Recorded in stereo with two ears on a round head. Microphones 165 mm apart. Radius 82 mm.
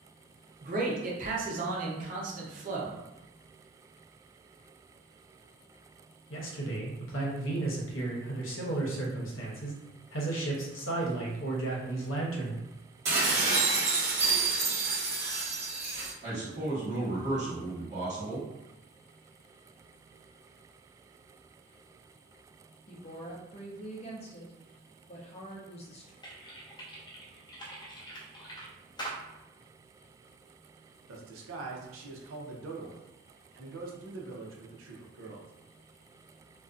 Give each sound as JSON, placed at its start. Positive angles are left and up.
{"t": 0.6, "sound": "a man speaking", "side_deg": -45, "distance_m": 0.7}
{"t": 6.3, "sound": "a man speaking", "side_deg": 75, "distance_m": 0.8}
{"t": 13.1, "sound": "dishes clattering", "side_deg": -35, "distance_m": 1.4}
{"t": 16.2, "sound": "a man speaking", "side_deg": -40, "distance_m": 1.5}
{"t": 22.9, "sound": "a woman speaking", "side_deg": 35, "distance_m": 0.5}
{"t": 26.2, "sound": "typing on a keyboard", "side_deg": 25, "distance_m": 0.5}
{"t": 31.1, "sound": "a man speaking", "side_deg": -80, "distance_m": 0.6}